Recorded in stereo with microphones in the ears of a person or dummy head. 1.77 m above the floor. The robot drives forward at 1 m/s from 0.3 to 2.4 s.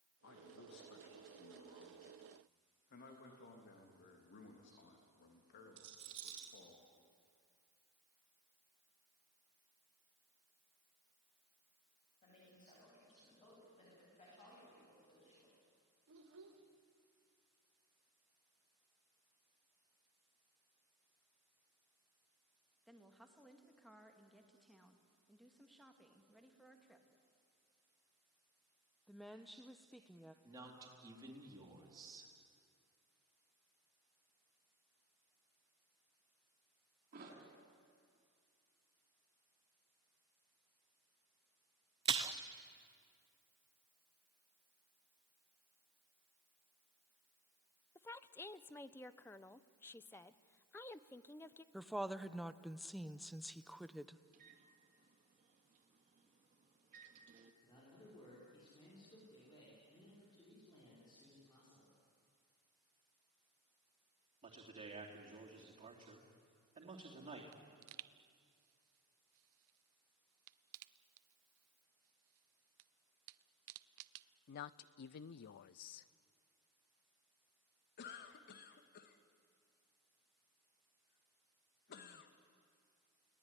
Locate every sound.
0.2 s a man speaking: 80° left, 2.5 m; by 6.8 s 50° left (ahead or behind), 3 m
5.8 s a rattle: 50° right (ahead or behind), 4.5 m
12.2 s a woman speaking: 35° left (ahead or behind), 10 m
16.1 s a child speaking: 70° right (ahead or behind), 3 m
22.9 s a woman speaking: 5° right (ahead or behind), 2.5 m
29.1 s a woman speaking: 5° left (ahead or behind), 0.9 m
30.4 s a woman speaking: 20° right (ahead or behind), 4.5 m
37.1 s a thud: 45° right (ahead or behind), 5.5 m
42.0 s a splash: 25° right (ahead or behind), 0.8 m
48.0 s a woman speaking: 15° left (ahead or behind), 0.8 m
51.7 s a woman speaking: centre (ahead or behind), 0.9 m
54.3 s a microwave: 40° right (ahead or behind), 1.9 m
57.6 s a man speaking: 25° left (ahead or behind), 6.5 m
64.4 s a man speaking: 30° right (ahead or behind), 3 m
67.5 s a pop: 65° right (ahead or behind), 0.7 m
74.5 s a woman speaking: 50° left (ahead or behind), 0.5 m
78.0 s a cough: 55° left (ahead or behind), 1.5 m